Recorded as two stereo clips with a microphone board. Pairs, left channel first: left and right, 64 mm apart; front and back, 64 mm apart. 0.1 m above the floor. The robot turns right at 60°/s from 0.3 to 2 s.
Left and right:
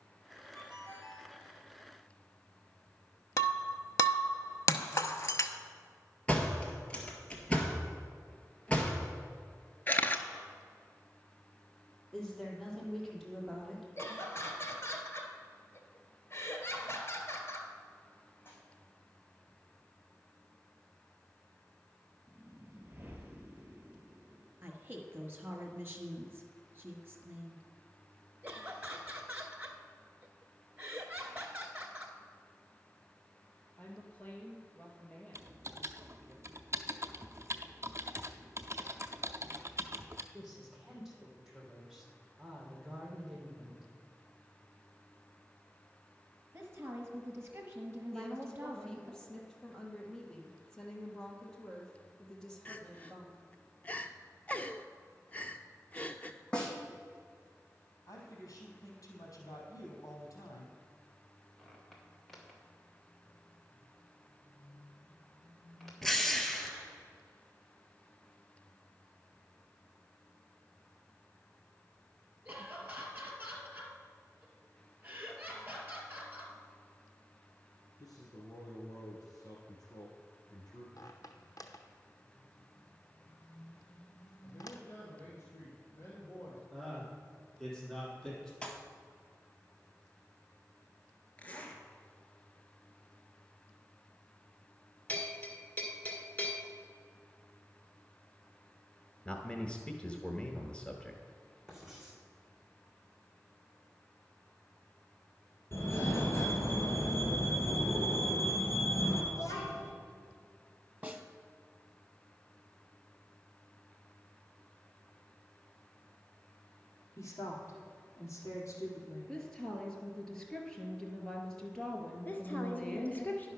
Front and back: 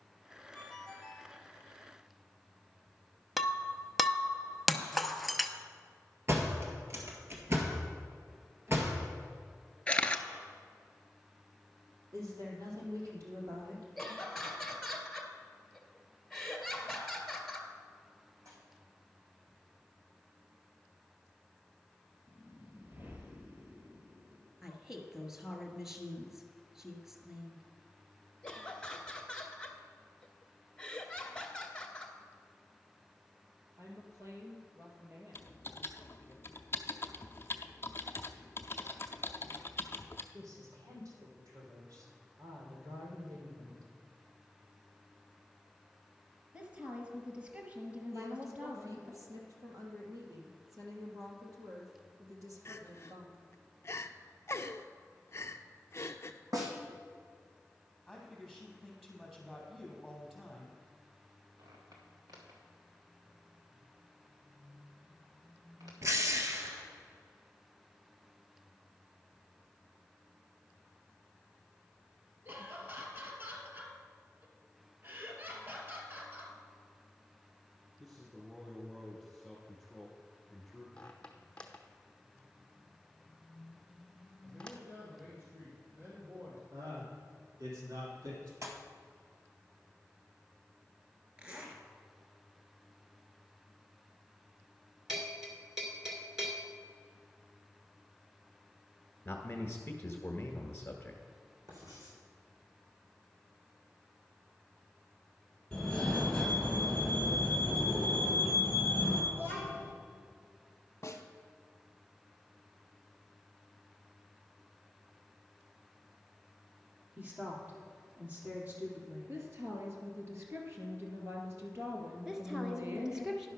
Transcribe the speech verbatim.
Is there nothing we can do about it? I hate those horrid machines, she exclaimed. I'm a plain rough man, replied Woody. This is Kent they will traverse. Ah, the Garden of Eden. This tallies with the description given by Miles Darwin. A snipped from under it neatly, sending him rocking to earth with a disheartening bump. I figure she'd think too much about you all the time. This is the royal road to self-control and truth. On the way down to Main Street, man and boy. Ah, it's not picked. Not many speeches were made on the subject. He stopped and stared stupidly. This tallies with the description given by Mister Darwin. This tallies with the description.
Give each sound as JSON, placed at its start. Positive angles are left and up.
{"t": 0.5, "sound": "a ringtone", "azimuth_deg": 55, "distance_m": 2.0}
{"t": 3.4, "sound": "breaking glass", "azimuth_deg": 90, "distance_m": 0.6}
{"t": 6.3, "sound": "a door slam", "azimuth_deg": 155, "distance_m": 1.7}
{"t": 9.9, "sound": "a camera shutter", "azimuth_deg": 55, "distance_m": 0.6}
{"t": 12.1, "sound": "a woman speaking", "azimuth_deg": 180, "distance_m": 3.0}
{"t": 14.0, "sound": "laughter", "azimuth_deg": 90, "distance_m": 1.9}
{"t": 18.4, "sound": "a pop", "azimuth_deg": 145, "distance_m": 3.0}
{"t": 22.3, "sound": "a whoosh", "azimuth_deg": -140, "distance_m": 1.6}
{"t": 24.6, "sound": "a woman speaking", "azimuth_deg": -100, "distance_m": 1.4}
{"t": 28.4, "sound": "laughter", "azimuth_deg": -55, "distance_m": 1.1}
{"t": 33.8, "sound": "a woman speaking", "azimuth_deg": 150, "distance_m": 2.5}
{"t": 35.4, "sound": "typing on a keyboard", "azimuth_deg": -50, "distance_m": 0.6}
{"t": 40.3, "sound": "a woman speaking", "azimuth_deg": -175, "distance_m": 3.5}
{"t": 46.5, "sound": "a woman speaking", "azimuth_deg": -125, "distance_m": 1.6}
{"t": 48.1, "sound": "a woman speaking", "azimuth_deg": 170, "distance_m": 2.5}
{"t": 52.6, "sound": "crying", "azimuth_deg": 30, "distance_m": 0.6}
{"t": 56.5, "sound": "a snare drum", "azimuth_deg": 165, "distance_m": 2.5}
{"t": 58.1, "sound": "a man speaking", "azimuth_deg": 95, "distance_m": 3.5}
{"t": 61.6, "sound": "a squeak", "azimuth_deg": 180, "distance_m": 2.5}
{"t": 66.0, "sound": "a drill", "azimuth_deg": 175, "distance_m": 1.0}
{"t": 72.5, "sound": "laughter", "azimuth_deg": -140, "distance_m": 2.0}
{"t": 78.0, "sound": "a man speaking", "azimuth_deg": 85, "distance_m": 3.5}
{"t": 81.0, "sound": "a squeak", "azimuth_deg": 75, "distance_m": 0.9}
{"t": 84.4, "sound": "a man speaking", "azimuth_deg": 135, "distance_m": 3.0}
{"t": 86.7, "sound": "a man speaking", "azimuth_deg": 175, "distance_m": 3.5}
{"t": 88.6, "sound": "a pop", "azimuth_deg": 160, "distance_m": 1.4}
{"t": 91.4, "sound": "a zipper", "azimuth_deg": 130, "distance_m": 1.5}
{"t": 95.1, "sound": "a bell", "azimuth_deg": 105, "distance_m": 1.9}
{"t": 99.2, "sound": "a man speaking", "azimuth_deg": 40, "distance_m": 1.2}
{"t": 101.7, "sound": "writing", "azimuth_deg": -170, "distance_m": 3.5}
{"t": 105.7, "sound": "a fire alarm", "azimuth_deg": 85, "distance_m": 3.0}
{"t": 109.3, "sound": "a child speaking", "azimuth_deg": 125, "distance_m": 3.0}
{"t": 111.0, "sound": "a snare drum", "azimuth_deg": -30, "distance_m": 1.1}
{"t": 117.2, "sound": "a woman speaking", "azimuth_deg": 120, "distance_m": 3.0}
{"t": 119.3, "sound": "a woman speaking", "azimuth_deg": 165, "distance_m": 2.0}
{"t": 122.2, "sound": "a woman speaking", "azimuth_deg": 110, "distance_m": 1.5}